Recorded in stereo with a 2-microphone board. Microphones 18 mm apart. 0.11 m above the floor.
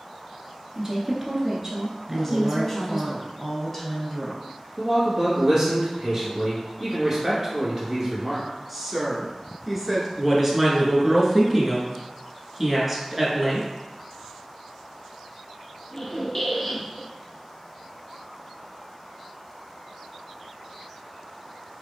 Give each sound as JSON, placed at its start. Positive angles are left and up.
{"t": 0.8, "sound": "a woman speaking", "side_deg": -15, "distance_m": 1.2}
{"t": 2.1, "sound": "a woman speaking", "side_deg": 10, "distance_m": 1.7}
{"t": 4.8, "sound": "a man speaking", "side_deg": -30, "distance_m": 1.9}
{"t": 8.7, "sound": "a woman speaking", "side_deg": 0, "distance_m": 1.1}
{"t": 10.2, "sound": "a woman speaking", "side_deg": -15, "distance_m": 1.1}
{"t": 15.9, "sound": "a squeak", "side_deg": 25, "distance_m": 1.4}